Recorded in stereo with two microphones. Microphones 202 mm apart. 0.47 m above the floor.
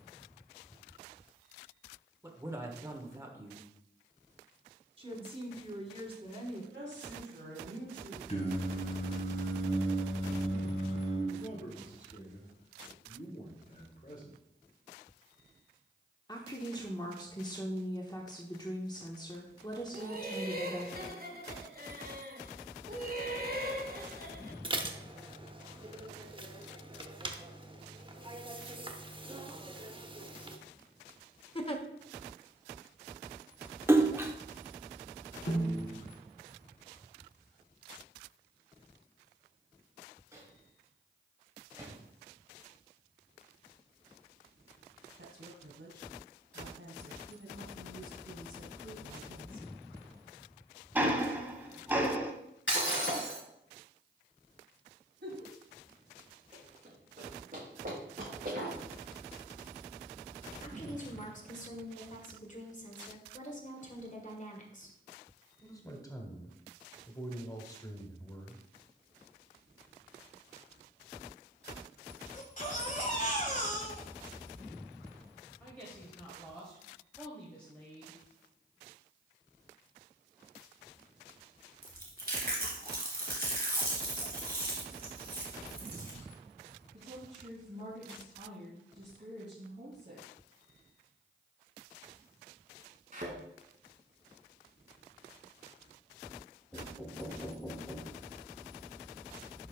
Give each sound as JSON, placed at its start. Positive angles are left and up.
{"t": 2.2, "sound": "a man speaking", "side_deg": -15, "distance_m": 1.6}
{"t": 5.0, "sound": "a woman speaking", "side_deg": -25, "distance_m": 1.4}
{"t": 6.7, "sound": "a woman speaking", "side_deg": -60, "distance_m": 3.0}
{"t": 8.3, "sound": "singing", "side_deg": 35, "distance_m": 1.9}
{"t": 11.3, "sound": "a man speaking", "side_deg": 45, "distance_m": 1.9}
{"t": 16.3, "sound": "a woman speaking", "side_deg": 20, "distance_m": 1.0}
{"t": 19.9, "sound": "laughter", "side_deg": -50, "distance_m": 1.6}
{"t": 24.6, "sound": "dishes clattering", "side_deg": -25, "distance_m": 0.9}
{"t": 31.6, "sound": "a giggle", "side_deg": 30, "distance_m": 0.8}
{"t": 33.9, "sound": "a splash", "side_deg": -15, "distance_m": 0.7}
{"t": 35.5, "sound": "a snare drum", "side_deg": 65, "distance_m": 2.5}
{"t": 40.3, "sound": "a microwave", "side_deg": -15, "distance_m": 2.5}
{"t": 45.2, "sound": "a woman speaking", "side_deg": -70, "distance_m": 2.5}
{"t": 51.0, "sound": "ticking", "side_deg": -10, "distance_m": 1.0}
{"t": 52.7, "sound": "breaking glass", "side_deg": 70, "distance_m": 4.0}
{"t": 55.2, "sound": "a giggle", "side_deg": -55, "distance_m": 2.5}
{"t": 56.5, "sound": "running footsteps", "side_deg": -40, "distance_m": 5.0}
{"t": 60.6, "sound": "a woman speaking", "side_deg": 40, "distance_m": 1.7}
{"t": 65.6, "sound": "a man speaking", "side_deg": 20, "distance_m": 1.5}
{"t": 72.3, "sound": "a baby crying", "side_deg": 40, "distance_m": 1.4}
{"t": 75.6, "sound": "a woman speaking", "side_deg": 5, "distance_m": 1.9}
{"t": 81.8, "sound": "chewing", "side_deg": -50, "distance_m": 2.5}
{"t": 86.9, "sound": "a woman speaking", "side_deg": -35, "distance_m": 3.5}
{"t": 93.1, "sound": "a thud", "side_deg": -40, "distance_m": 2.0}
{"t": 96.7, "sound": "knocking", "side_deg": 15, "distance_m": 1.6}